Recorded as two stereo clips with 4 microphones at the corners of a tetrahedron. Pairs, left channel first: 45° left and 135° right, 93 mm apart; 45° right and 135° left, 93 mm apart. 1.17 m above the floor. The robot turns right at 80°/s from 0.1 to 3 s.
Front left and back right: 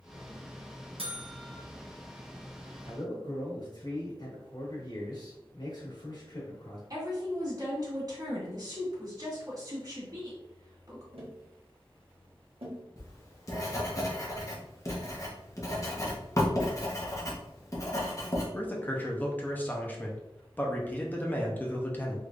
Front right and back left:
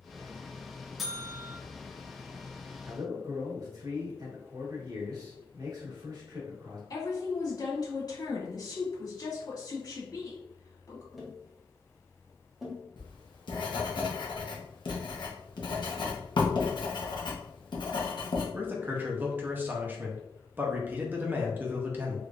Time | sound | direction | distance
1.0 | a buzzer | 140° right | 0.8 m
2.9 | a man speaking | 75° left | 1.6 m
6.9 | a woman speaking | 90° right | 1.9 m
11.1 | tapping | 135° right | 1.2 m
13.0 | writing | 10° right | 0.9 m
18.5 | a man speaking | 95° left | 0.7 m